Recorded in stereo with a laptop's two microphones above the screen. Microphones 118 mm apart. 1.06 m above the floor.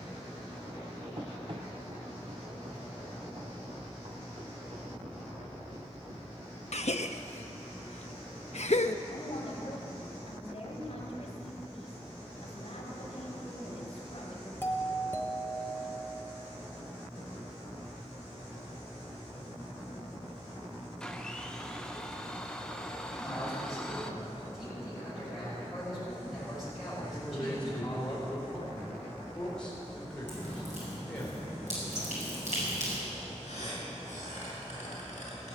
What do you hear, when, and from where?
1.2 s running footsteps: 45° right (ahead or behind), 1.4 m; by 6.5 s 55° right (ahead or behind), 4.5 m
6.7 s a gasp: 65° left (ahead or behind), 0.6 m
9.1 s a woman speaking: 50° left (ahead or behind), 3.5 m
14.6 s a doorbell: 20° left (ahead or behind), 1.0 m
21.0 s a blender: 5° left (ahead or behind), 0.7 m
23.1 s a man speaking: centre (ahead or behind), 7 m
27.0 s a man speaking: 10° left (ahead or behind), 3.5 m
30.3 s dripping: 85° right, 6 m
31.9 s a bird: 20° left (ahead or behind), 2.5 m
33.4 s a squeak: 75° right (ahead or behind), 6.5 m